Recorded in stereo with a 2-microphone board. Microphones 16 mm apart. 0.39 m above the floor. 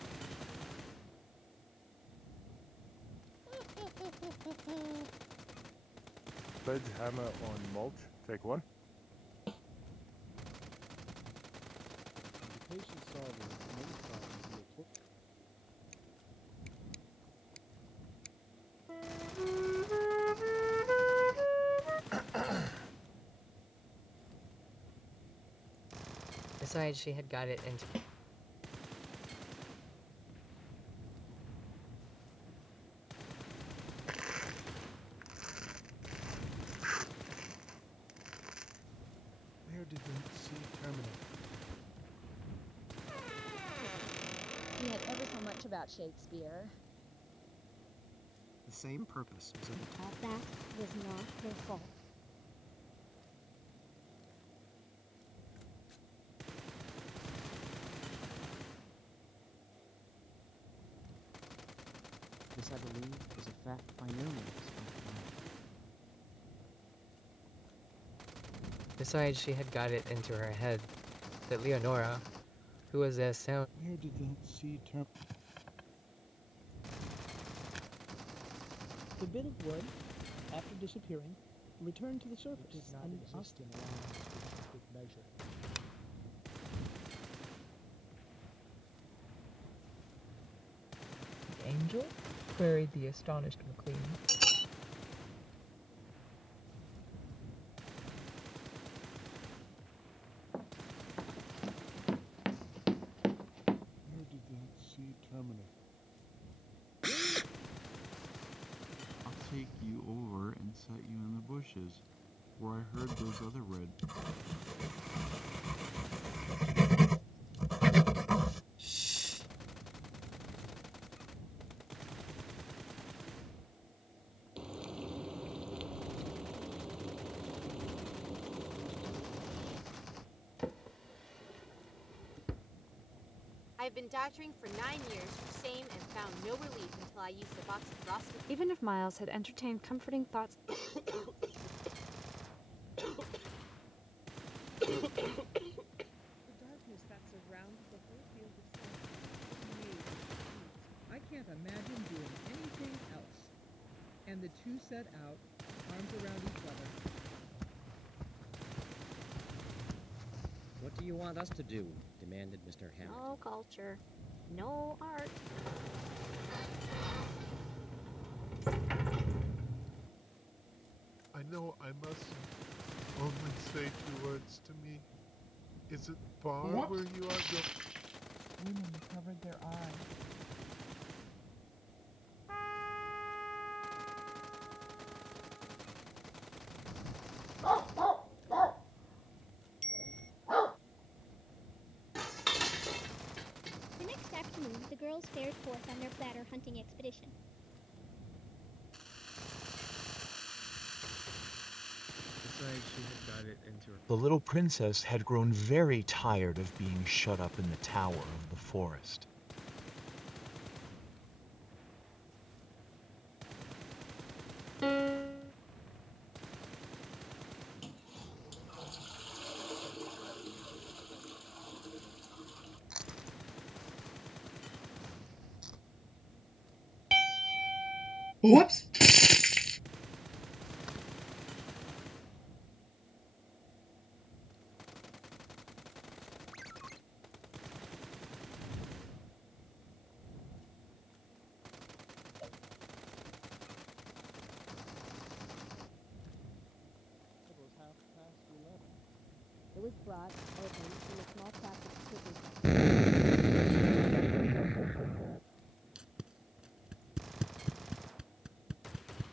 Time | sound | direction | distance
3.5 | laughter | 60° right (ahead or behind) | ?
6.7 | hammering | 40° left (ahead or behind) | ?
9.5 | a snare drum | 25° right (ahead or behind) | ?
12.4 | a man speaking | 45° left (ahead or behind) | ?
14.9 | scissors | 70° left (ahead or behind) | ?
18.9 | a flute | 25° right (ahead or behind) | ?
22.1 | throat clearing | 10° right (ahead or behind) | ?
26.6 | a man speaking | centre (ahead or behind) | ?
27.9 | a snare drum | 85° right | ?
34.1 | crushing | 65° right (ahead or behind) | ?
39.6 | a man speaking | 15° right (ahead or behind) | ?
41.7 | knocking | 70° right (ahead or behind) | ?
43.1 | a squeak | 75° left (ahead or behind) | ?
44.8 | a woman speaking | centre (ahead or behind) | ?
48.7 | a man speaking | centre (ahead or behind) | ?
50.2 | a woman speaking | 50° left (ahead or behind) | ?
62.5 | a man speaking | 80° right | ?
69.0 | a man speaking | 5° left (ahead or behind) | ?
73.8 | a man speaking | 60° right (ahead or behind) | ?
75.2 | writing | centre (ahead or behind) | ?
79.2 | a man speaking | 70° left (ahead or behind) | ?
82.5 | a man speaking | 40° right (ahead or behind) | ?
85.8 | a finger snap | 40° right (ahead or behind) | ?
91.5 | a woman speaking | 45° left (ahead or behind) | ?
94.3 | a bell | 25° left (ahead or behind) | ?
100.5 | running footsteps | 10° right (ahead or behind) | ?
104.0 | a man speaking | 75° right (ahead or behind) | ?
107.0 | a drill | 5° left (ahead or behind) | ?
109.2 | a man speaking | 30° left (ahead or behind) | ?
112.9 | writing | 15° right (ahead or behind) | ?
118.8 | a hiss | 25° right (ahead or behind) | ?
124.6 | frying | 65° right (ahead or behind) | ?
130.6 | a drawer | 30° left (ahead or behind) | ?
133.8 | a woman speaking | 15° right (ahead or behind) | ?
138.5 | a woman speaking | 10° right (ahead or behind) | ?
140.7 | a cough | 20° left (ahead or behind) | ?
146.5 | a woman speaking | 75° left (ahead or behind) | ?
151.1 | a woman speaking | 40° right (ahead or behind) | ?
156.1 | footsteps | 15° left (ahead or behind) | ?
160.8 | a man speaking | 30° right (ahead or behind) | ?
163.0 | a woman speaking | 15° right (ahead or behind) | ?
165.5 | a sliding door | 30° right (ahead or behind) | ?
171.3 | a man speaking | 5° left (ahead or behind) | ?
176.6 | breaking glass | 65° right (ahead or behind) | ?
178.6 | a woman speaking | 5° right (ahead or behind) | ?
182.5 | a trumpet | 35° left (ahead or behind) | ?
187.6 | a dog barking | 80° left | ?
189.8 | a bicycle bell | 50° left (ahead or behind) | ?
192.2 | dishes clattering | 5° left (ahead or behind) | ?
194.0 | a woman speaking | 55° left (ahead or behind) | ?
198.9 | keys jangling | 30° left (ahead or behind) | ?
202.4 | a man speaking | 25° left (ahead or behind) | ?
204.1 | a man speaking | 10° left (ahead or behind) | ?
214.8 | a piano | 5° left (ahead or behind) | ?
217.8 | a toilet flushing | 5° right (ahead or behind) | ?
222.9 | chewing | 70° right (ahead or behind) | ?
227.1 | a piano | 30° right (ahead or behind) | ?
228.4 | breaking glass | 30° left (ahead or behind) | ?
230.9 | snoring | 80° right | ?
236.5 | a ringtone | 5° left (ahead or behind) | ?
242.4 | a cowbell | 25° right (ahead or behind) | ?
247.5 | a man speaking | 35° right (ahead or behind) | ?
249.8 | a woman speaking | 25° right (ahead or behind) | ?
252.6 | an explosion | 5° right (ahead or behind) | ?
255.9 | tape being pulled | 70° right (ahead or behind) | ?